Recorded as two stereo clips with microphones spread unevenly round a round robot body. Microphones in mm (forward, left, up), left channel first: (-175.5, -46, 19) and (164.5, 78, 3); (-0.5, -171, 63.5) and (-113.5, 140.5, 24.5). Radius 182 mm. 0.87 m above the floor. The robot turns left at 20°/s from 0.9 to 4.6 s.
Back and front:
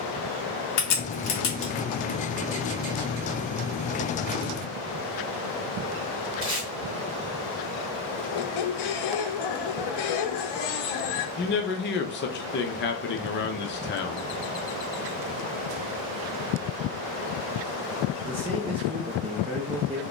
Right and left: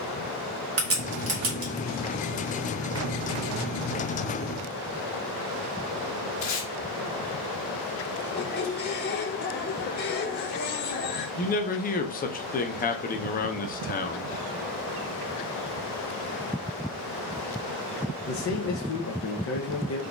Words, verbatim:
You never hear of such a thing happening around this town. The same is true in Cardinal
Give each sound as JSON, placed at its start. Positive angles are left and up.
{"t": 0.8, "sound": "a crack", "azimuth_deg": 155, "distance_m": 1.9}
{"t": 6.4, "sound": "tape being pulled", "azimuth_deg": -50, "distance_m": 1.5}
{"t": 8.2, "sound": "a squeak", "azimuth_deg": -130, "distance_m": 0.7}
{"t": 11.4, "sound": "a man speaking", "azimuth_deg": -125, "distance_m": 0.6}
{"t": 18.3, "sound": "a man speaking", "azimuth_deg": -45, "distance_m": 0.7}